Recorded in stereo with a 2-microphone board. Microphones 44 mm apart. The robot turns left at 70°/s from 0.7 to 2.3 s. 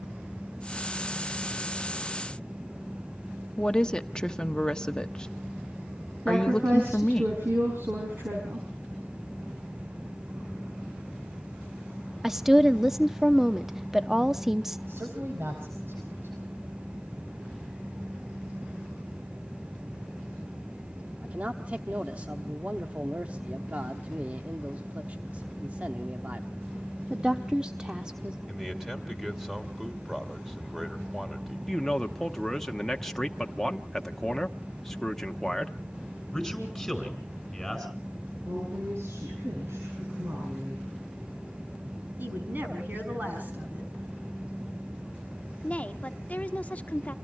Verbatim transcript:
What is it, Trifon Borisovich? Are you looking for me? To a few sort of treadmill. I stood and listened for a moment, but all seemed certainly nonsense. I cannot take notice of the wonderful mercy of God to me in those afflictions, in sending me a Bible. The doctor's task was in the attempt to get some food products in greater quantity. Do you know the poulterers in the next street but one, at the corner? Scrooge inquired. Ritual killing, he asked. He would never hear the last of it. Nay, but there is no such confound.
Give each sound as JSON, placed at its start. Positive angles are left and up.
{"t": 3.6, "sound": "a woman speaking", "side_deg": 15, "distance_m": 1.0}
{"t": 6.2, "sound": "a woman speaking", "side_deg": -55, "distance_m": 4.5}
{"t": 12.2, "sound": "a woman speaking", "side_deg": -10, "distance_m": 0.7}
{"t": 14.9, "sound": "a man speaking", "side_deg": -65, "distance_m": 4.5}
{"t": 21.2, "sound": "a man speaking", "side_deg": -35, "distance_m": 1.0}
{"t": 27.1, "sound": "a woman speaking", "side_deg": -20, "distance_m": 1.2}
{"t": 28.5, "sound": "a man speaking", "side_deg": -5, "distance_m": 2.5}
{"t": 31.7, "sound": "a man speaking", "side_deg": 5, "distance_m": 1.0}
{"t": 36.3, "sound": "a man speaking", "side_deg": 0, "distance_m": 4.5}
{"t": 38.5, "sound": "a woman speaking", "side_deg": -85, "distance_m": 7.5}
{"t": 42.2, "sound": "a woman speaking", "side_deg": -45, "distance_m": 5.5}
{"t": 45.6, "sound": "a woman speaking", "side_deg": 35, "distance_m": 1.1}